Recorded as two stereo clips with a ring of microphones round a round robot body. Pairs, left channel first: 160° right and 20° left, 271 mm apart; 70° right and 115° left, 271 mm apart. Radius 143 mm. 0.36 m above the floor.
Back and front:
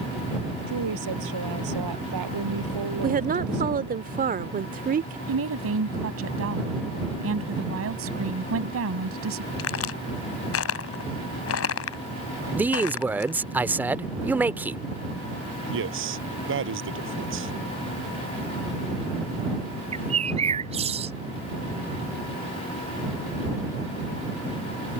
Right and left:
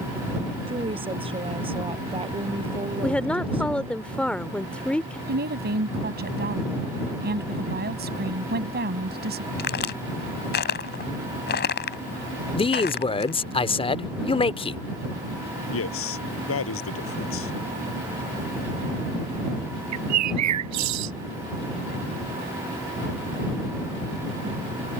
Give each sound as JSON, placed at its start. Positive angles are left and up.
{"t": 0.7, "sound": "a woman speaking", "azimuth_deg": 40}
{"t": 3.0, "sound": "a woman speaking", "azimuth_deg": 15}
{"t": 5.3, "sound": "a woman speaking", "azimuth_deg": 60}
{"t": 9.6, "sound": "a crack", "azimuth_deg": -120}
{"t": 12.5, "sound": "a man speaking", "azimuth_deg": -50}
{"t": 15.7, "sound": "a man speaking", "azimuth_deg": -25}
{"t": 19.9, "sound": "a bird", "azimuth_deg": 90}